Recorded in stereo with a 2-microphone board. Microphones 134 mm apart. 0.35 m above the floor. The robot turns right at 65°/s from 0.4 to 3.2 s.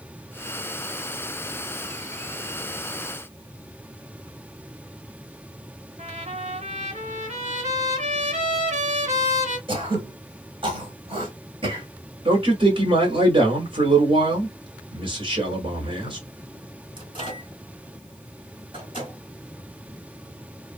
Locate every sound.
6.0 s a trumpet: 60° right (ahead or behind), 0.9 m
9.7 s throat clearing: 40° right (ahead or behind), 1.0 m
12.2 s a man speaking: 40° right (ahead or behind), 1.2 m
17.0 s a microwave: 40° right (ahead or behind), 1.4 m